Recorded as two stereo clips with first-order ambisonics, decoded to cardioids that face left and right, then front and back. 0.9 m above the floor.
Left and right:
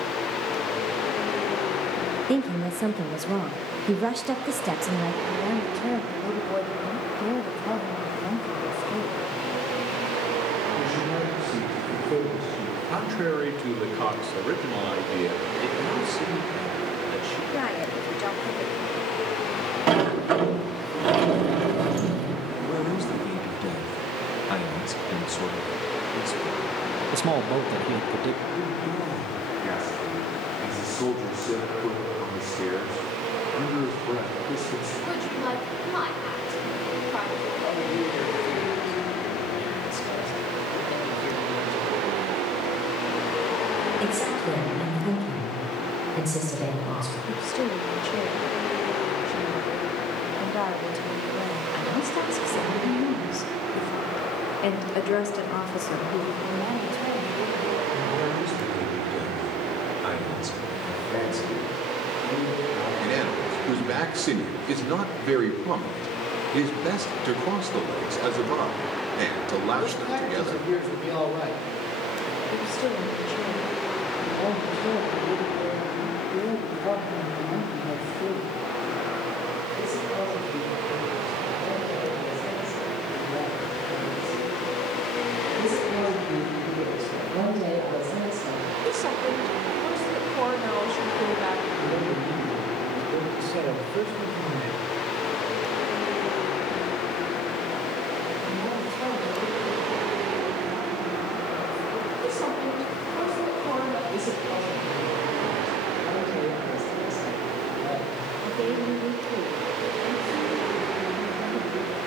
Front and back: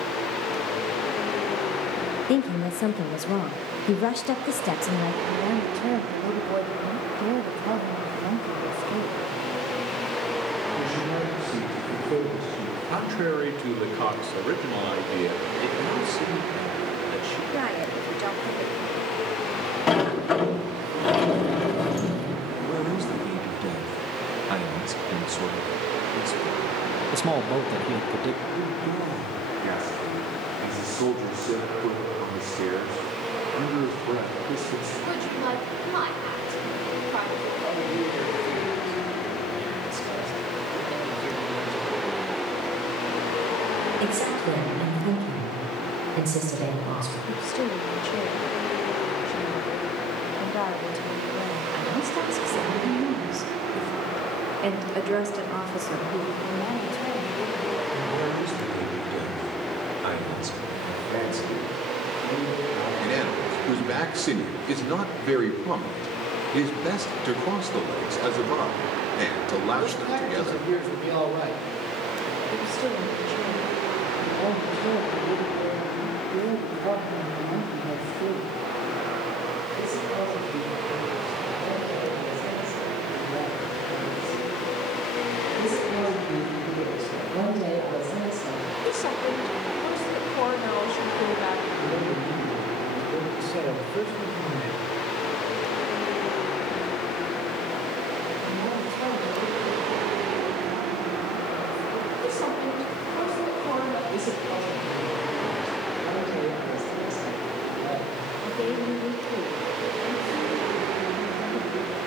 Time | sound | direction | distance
2.3 | a woman speaking | 15° right | 0.6 m
5.2 | a woman speaking | 170° left | 1.1 m
10.8 | a man speaking | 150° right | 3 m
12.9 | a man speaking | 145° right | 2 m
17.5 | a woman speaking | 145° left | 1.6 m
19.9 | a sliding door | 65° right | 1.4 m
22.5 | a man speaking | 140° left | 1.5 m
27.1 | a man speaking | 120° right | 0.6 m
28.5 | a man speaking | 165° left | 2 m
35.0 | a woman speaking | 175° left | 4 m
37.6 | a man speaking | 120° left | 3 m
44.0 | a woman speaking | 175° right | 3 m
47.3 | a woman speaking | 40° left | 1.2 m
51.7 | a woman speaking | 115° left | 1.6 m
56.4 | a woman speaking | 60° right | 2 m
57.9 | a man speaking | 150° right | 3.5 m
60.7 | a man speaking | 175° left | 7 m
63.0 | a man speaking | 125° right | 1.9 m
69.8 | a man speaking | 165° left | 3.5 m
72.5 | a woman speaking | 120° left | 4 m
74.2 | a woman speaking | 155° left | 2.5 m
79.8 | a woman speaking | 170° left | 7.5 m
85.6 | a woman speaking | 140° right | 8 m
88.8 | a woman speaking | 30° right | 1.1 m
91.8 | a man speaking | 110° right | 3 m
98.4 | a woman speaking | 170° left | 8.5 m
102.2 | a woman speaking | 155° right | 9 m
104.1 | a woman speaking | 160° right | 3.5 m
108.4 | a woman speaking | 95° right | 2 m